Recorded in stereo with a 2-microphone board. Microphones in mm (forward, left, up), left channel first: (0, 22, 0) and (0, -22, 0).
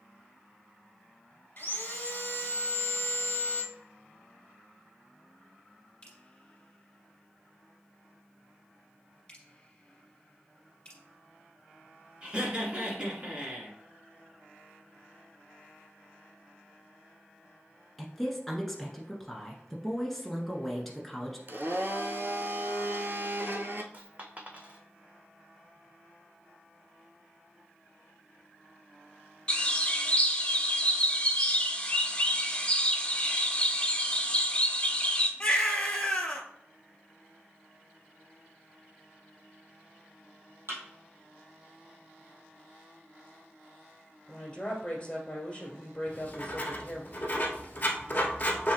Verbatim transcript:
At this unexpected reply, the boy slunk away to the college. When a drop breaks up, I wish it would break up with such a terrible.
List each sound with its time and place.
1.6 s sawing: 45° left (ahead or behind), 1.2 m
6.0 s dripping: 20° left (ahead or behind), 2.0 m
12.2 s laughter: 25° right (ahead or behind), 1.8 m
18.0 s a woman speaking: 5° left (ahead or behind), 1.2 m
21.5 s a blender: 55° right (ahead or behind), 0.6 m
23.9 s a dropped coin: 35° right (ahead or behind), 0.7 m
29.5 s a bird: 25° left (ahead or behind), 0.7 m
35.4 s a baby crying: 25° left (ahead or behind), 0.8 m
40.7 s a thud: 65° right (ahead or behind), 2 m
44.3 s a woman speaking: 25° left (ahead or behind), 1.4 m
46.1 s writing: 40° left (ahead or behind), 1.0 m